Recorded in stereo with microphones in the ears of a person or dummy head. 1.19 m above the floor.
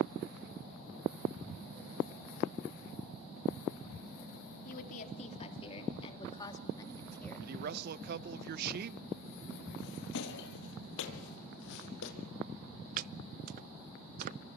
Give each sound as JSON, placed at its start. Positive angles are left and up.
{"t": 4.7, "sound": "a woman speaking", "side_deg": 50, "distance_m": 3.5}
{"t": 7.4, "sound": "a man speaking", "side_deg": -50, "distance_m": 0.9}
{"t": 9.8, "sound": "footsteps", "side_deg": 60, "distance_m": 2.0}
{"t": 13.0, "sound": "chopping", "side_deg": -40, "distance_m": 0.7}